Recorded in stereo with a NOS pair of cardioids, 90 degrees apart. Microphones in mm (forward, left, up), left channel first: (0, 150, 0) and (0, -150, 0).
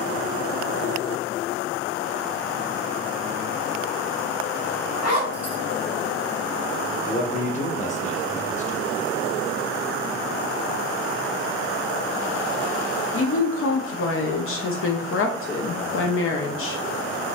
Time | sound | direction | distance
5.0 | a zipper | 55° left | 2.0 m
7.0 | a man speaking | 25° left | 1.0 m
13.1 | a woman speaking | 45° left | 0.6 m